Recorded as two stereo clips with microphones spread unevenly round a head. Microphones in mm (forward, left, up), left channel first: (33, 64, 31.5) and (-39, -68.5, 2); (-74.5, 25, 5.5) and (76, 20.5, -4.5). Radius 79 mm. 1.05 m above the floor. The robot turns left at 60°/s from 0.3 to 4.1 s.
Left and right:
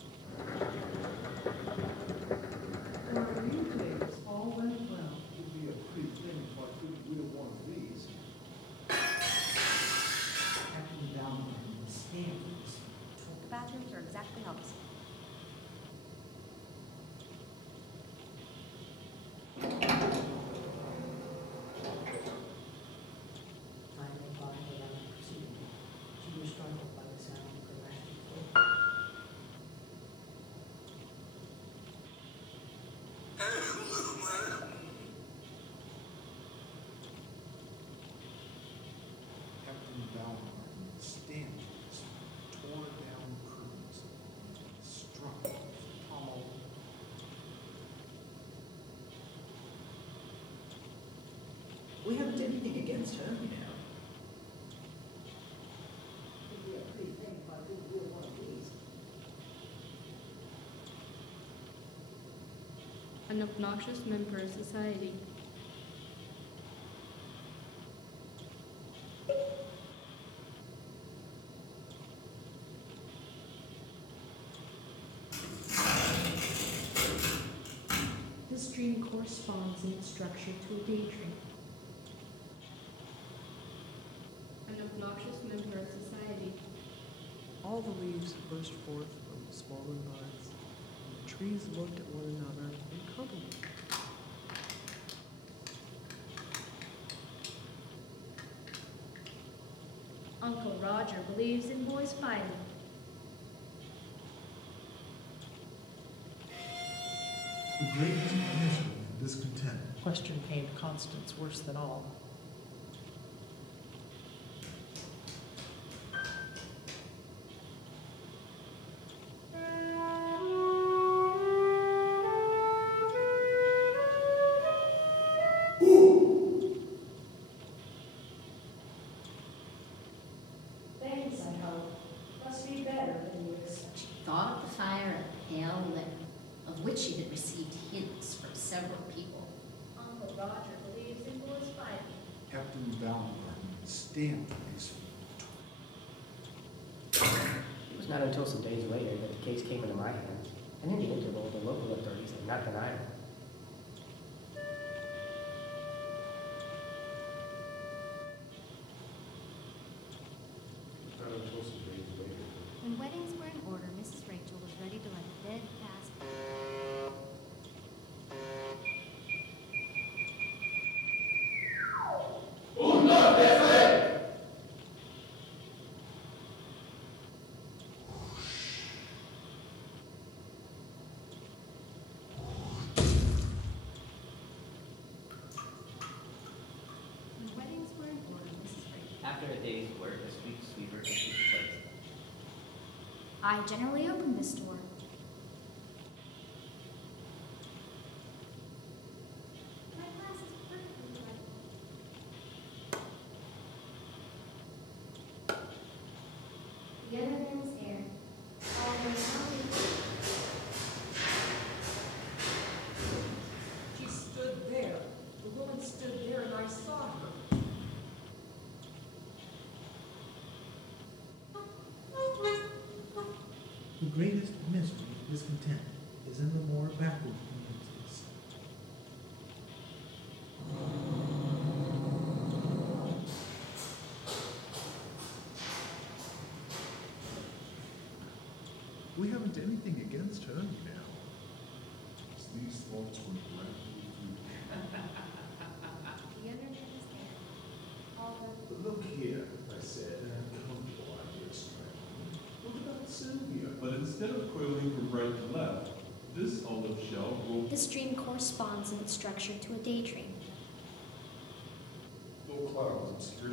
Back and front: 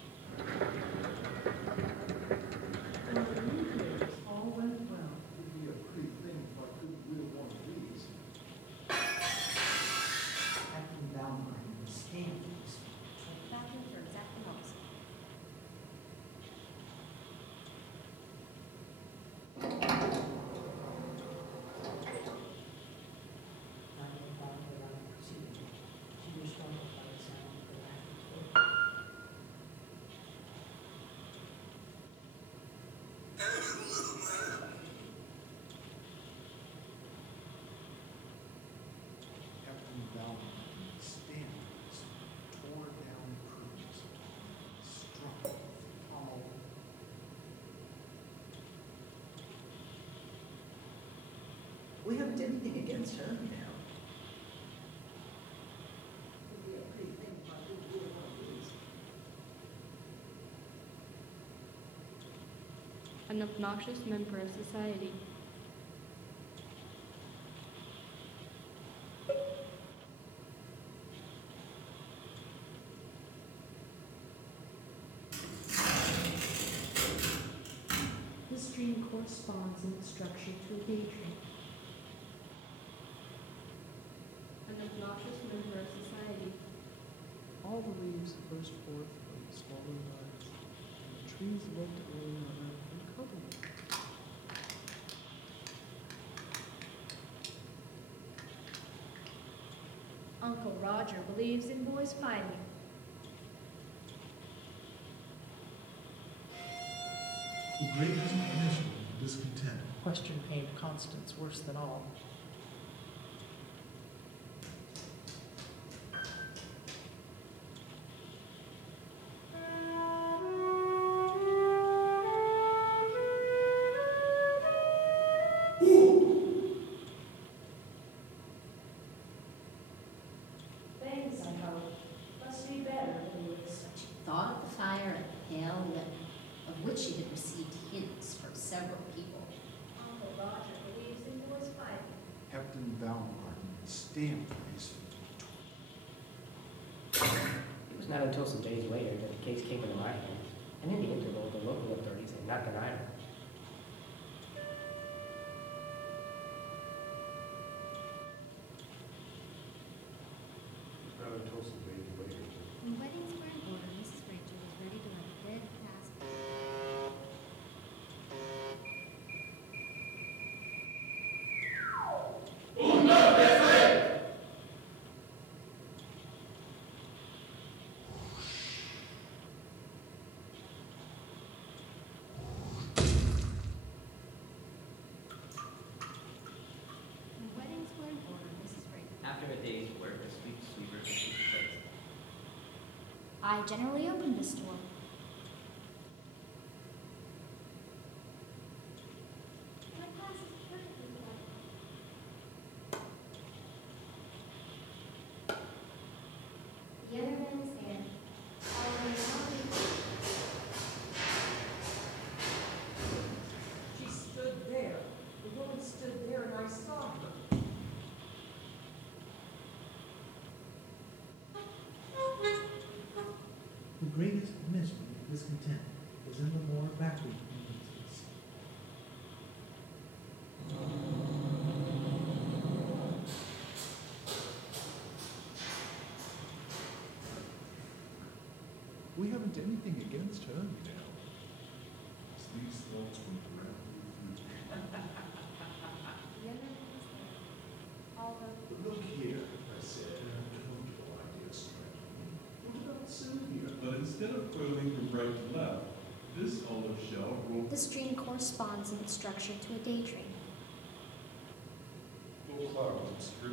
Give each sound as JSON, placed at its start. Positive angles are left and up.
{"t": 3.1, "sound": "a woman speaking", "azimuth_deg": 75, "distance_m": 1.6}
{"t": 5.4, "sound": "a man speaking", "azimuth_deg": -160, "distance_m": 1.9}
{"t": 8.9, "sound": "breaking glass", "azimuth_deg": -85, "distance_m": 2.0}
{"t": 10.7, "sound": "a man speaking", "azimuth_deg": -95, "distance_m": 4.5}
{"t": 13.4, "sound": "a woman speaking", "azimuth_deg": 175, "distance_m": 0.9}
{"t": 19.6, "sound": "a sliding door", "azimuth_deg": -70, "distance_m": 0.7}
{"t": 23.9, "sound": "a man speaking", "azimuth_deg": 135, "distance_m": 3.0}
{"t": 28.6, "sound": "a piano", "azimuth_deg": 35, "distance_m": 0.6}
{"t": 33.4, "sound": "a cough", "azimuth_deg": -25, "distance_m": 1.3}
{"t": 39.6, "sound": "a man speaking", "azimuth_deg": -145, "distance_m": 1.2}
{"t": 45.4, "sound": "a clink", "azimuth_deg": -70, "distance_m": 1.0}
{"t": 52.0, "sound": "a man speaking", "azimuth_deg": -70, "distance_m": 1.7}
{"t": 56.5, "sound": "a man speaking", "azimuth_deg": 0, "distance_m": 2.5}
{"t": 63.3, "sound": "a woman speaking", "azimuth_deg": 80, "distance_m": 0.9}
{"t": 69.3, "sound": "a cowbell", "azimuth_deg": 105, "distance_m": 1.3}
{"t": 75.3, "sound": "tearing paper", "azimuth_deg": -10, "distance_m": 4.0}
{"t": 78.5, "sound": "a woman speaking", "azimuth_deg": -135, "distance_m": 0.7}
{"t": 84.7, "sound": "a woman speaking", "azimuth_deg": -120, "distance_m": 1.7}
{"t": 87.6, "sound": "a woman speaking", "azimuth_deg": -170, "distance_m": 0.6}
{"t": 93.5, "sound": "crushing", "azimuth_deg": 25, "distance_m": 1.2}
{"t": 100.4, "sound": "a woman speaking", "azimuth_deg": 35, "distance_m": 1.1}
{"t": 106.5, "sound": "a violin", "azimuth_deg": -120, "distance_m": 4.0}
{"t": 107.8, "sound": "a man speaking", "azimuth_deg": -15, "distance_m": 1.9}
{"t": 110.0, "sound": "a woman speaking", "azimuth_deg": 120, "distance_m": 0.7}
{"t": 114.6, "sound": "footsteps", "azimuth_deg": -70, "distance_m": 2.5}
{"t": 116.1, "sound": "a piano", "azimuth_deg": 20, "distance_m": 4.5}
{"t": 119.5, "sound": "a flute", "azimuth_deg": -150, "distance_m": 2.0}
{"t": 125.8, "sound": "a shout", "azimuth_deg": 175, "distance_m": 2.5}
{"t": 131.0, "sound": "a woman speaking", "azimuth_deg": -70, "distance_m": 3.0}
{"t": 134.0, "sound": "a woman speaking", "azimuth_deg": -130, "distance_m": 1.8}
{"t": 140.0, "sound": "a woman speaking", "azimuth_deg": -40, "distance_m": 4.5}
{"t": 142.5, "sound": "a man speaking", "azimuth_deg": -95, "distance_m": 1.4}
{"t": 144.5, "sound": "a splash", "azimuth_deg": -100, "distance_m": 1.8}
{"t": 147.9, "sound": "a man speaking", "azimuth_deg": 125, "distance_m": 1.5}
{"t": 154.6, "sound": "a flute", "azimuth_deg": -30, "distance_m": 0.5}
{"t": 160.9, "sound": "a man speaking", "azimuth_deg": 80, "distance_m": 3.0}
{"t": 162.8, "sound": "a woman speaking", "azimuth_deg": 155, "distance_m": 0.8}
{"t": 166.2, "sound": "a buzzer", "azimuth_deg": -20, "distance_m": 0.7}
{"t": 168.8, "sound": "an alarm", "azimuth_deg": -95, "distance_m": 4.5}
{"t": 172.8, "sound": "a shout", "azimuth_deg": -5, "distance_m": 1.2}
{"t": 178.0, "sound": "a whoosh", "azimuth_deg": 125, "distance_m": 2.0}
{"t": 183.0, "sound": "a pop", "azimuth_deg": 90, "distance_m": 1.1}
{"t": 185.3, "sound": "a running tap", "azimuth_deg": 20, "distance_m": 1.9}
{"t": 187.4, "sound": "a woman speaking", "azimuth_deg": 80, "distance_m": 1.8}
{"t": 189.2, "sound": "a man speaking", "azimuth_deg": 180, "distance_m": 1.6}
{"t": 191.0, "sound": "a bird", "azimuth_deg": -110, "distance_m": 3.5}
{"t": 193.4, "sound": "a woman speaking", "azimuth_deg": 55, "distance_m": 1.2}
{"t": 199.9, "sound": "a woman speaking", "azimuth_deg": -115, "distance_m": 2.5}
{"t": 202.9, "sound": "chopping", "azimuth_deg": -130, "distance_m": 0.7}
{"t": 207.0, "sound": "a woman speaking", "azimuth_deg": -90, "distance_m": 4.0}
{"t": 208.6, "sound": "footsteps", "azimuth_deg": -60, "distance_m": 4.0}
{"t": 213.9, "sound": "a woman speaking", "azimuth_deg": -110, "distance_m": 2.5}
{"t": 217.5, "sound": "an explosion", "azimuth_deg": 50, "distance_m": 0.6}
{"t": 221.5, "sound": "a squeak", "azimuth_deg": 0, "distance_m": 1.1}
{"t": 224.0, "sound": "a man speaking", "azimuth_deg": -130, "distance_m": 0.6}
{"t": 230.6, "sound": "breathing", "azimuth_deg": -45, "distance_m": 1.8}
{"t": 233.3, "sound": "footsteps", "azimuth_deg": 35, "distance_m": 1.3}
{"t": 239.2, "sound": "a man speaking", "azimuth_deg": 55, "distance_m": 0.5}
{"t": 242.3, "sound": "a man speaking", "azimuth_deg": -175, "distance_m": 1.1}
{"t": 244.4, "sound": "laughter", "azimuth_deg": -105, "distance_m": 2.5}
{"t": 246.3, "sound": "a woman speaking", "azimuth_deg": -105, "distance_m": 1.3}
{"t": 248.7, "sound": "a man speaking", "azimuth_deg": -20, "distance_m": 3.0}
{"t": 253.8, "sound": "a man speaking", "azimuth_deg": -30, "distance_m": 4.5}
{"t": 257.7, "sound": "a woman speaking", "azimuth_deg": 110, "distance_m": 1.0}
{"t": 262.5, "sound": "a man speaking", "azimuth_deg": 25, "distance_m": 2.5}